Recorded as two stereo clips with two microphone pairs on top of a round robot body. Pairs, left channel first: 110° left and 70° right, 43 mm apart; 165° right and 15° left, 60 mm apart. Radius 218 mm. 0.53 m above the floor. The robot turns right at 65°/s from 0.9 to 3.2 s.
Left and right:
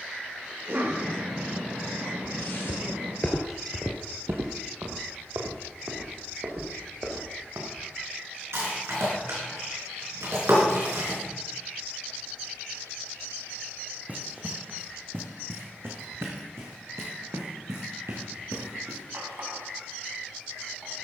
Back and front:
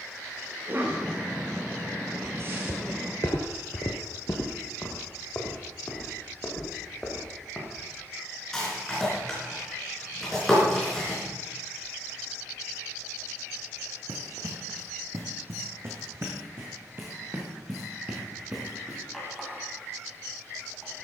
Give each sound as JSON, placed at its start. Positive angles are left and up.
{"t": 0.5, "sound": "a cough", "azimuth_deg": -40, "distance_m": 3.5}
{"t": 2.2, "sound": "footsteps", "azimuth_deg": 50, "distance_m": 1.1}
{"t": 8.5, "sound": "a rattle", "azimuth_deg": -80, "distance_m": 4.0}
{"t": 14.1, "sound": "running footsteps", "azimuth_deg": -10, "distance_m": 1.5}
{"t": 19.1, "sound": "a running tap", "azimuth_deg": -70, "distance_m": 3.5}